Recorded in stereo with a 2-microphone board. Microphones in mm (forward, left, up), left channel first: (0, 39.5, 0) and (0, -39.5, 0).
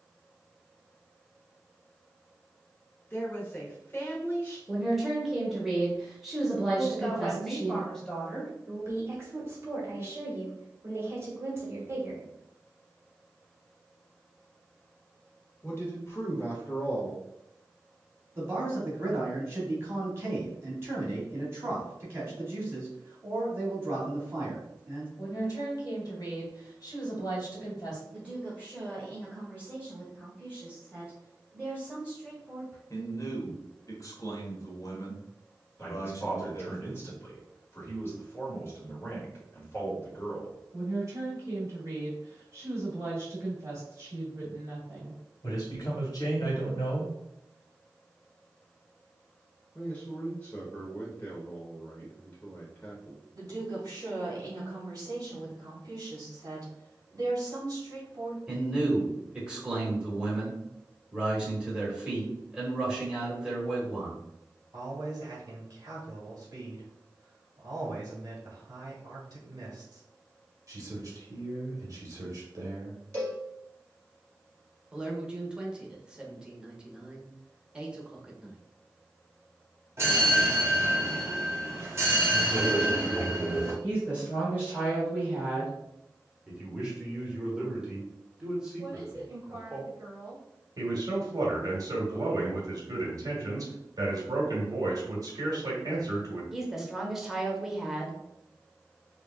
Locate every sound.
3.1 s a woman speaking: 25° left (ahead or behind), 1.3 m
4.7 s a woman speaking: 5° right (ahead or behind), 1.1 m
6.8 s a woman speaking: 5° left (ahead or behind), 1.6 m
8.7 s a woman speaking: 30° right (ahead or behind), 1.6 m
15.6 s a man speaking: 30° left (ahead or behind), 1.3 m
18.4 s a man speaking: 35° right (ahead or behind), 2 m
25.2 s a woman speaking: 50° left (ahead or behind), 2 m
28.1 s a woman speaking: 15° right (ahead or behind), 1.4 m
32.9 s a man speaking: 45° left (ahead or behind), 1.1 m
35.8 s a man speaking: 30° left (ahead or behind), 1.7 m
40.7 s a woman speaking: 40° right (ahead or behind), 1.7 m
45.4 s a man speaking: 50° left (ahead or behind), 1.9 m
49.8 s a man speaking: 25° left (ahead or behind), 0.9 m
53.4 s a woman speaking: 50° right (ahead or behind), 2.5 m
58.5 s a man speaking: 10° right (ahead or behind), 1.7 m
64.7 s a man speaking: 45° right (ahead or behind), 2 m
70.7 s a man speaking: 45° right (ahead or behind), 1.6 m
73.1 s a cowbell: 40° right (ahead or behind), 2 m
74.9 s a man speaking: 10° right (ahead or behind), 0.9 m
80.0 s a bell: 30° right (ahead or behind), 1.6 m
83.8 s a woman speaking: 15° right (ahead or behind), 1.6 m
86.5 s a man speaking: 10° right (ahead or behind), 1.5 m
88.8 s a woman speaking: 45° right (ahead or behind), 2.0 m
90.8 s a man speaking: 45° right (ahead or behind), 1.7 m
96.5 s a woman speaking: 5° right (ahead or behind), 0.9 m